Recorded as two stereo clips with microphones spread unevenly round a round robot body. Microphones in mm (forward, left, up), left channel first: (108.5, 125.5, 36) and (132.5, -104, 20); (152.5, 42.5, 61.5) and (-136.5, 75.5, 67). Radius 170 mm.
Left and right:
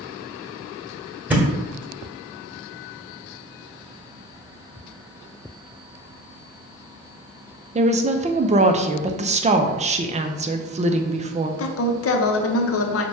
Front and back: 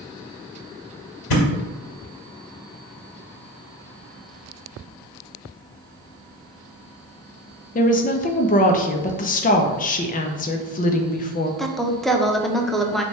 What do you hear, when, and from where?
1.3 s a thud: straight ahead, 1.4 m
7.8 s a woman speaking: 50° right, 0.5 m
11.6 s a woman speaking: 80° left, 0.7 m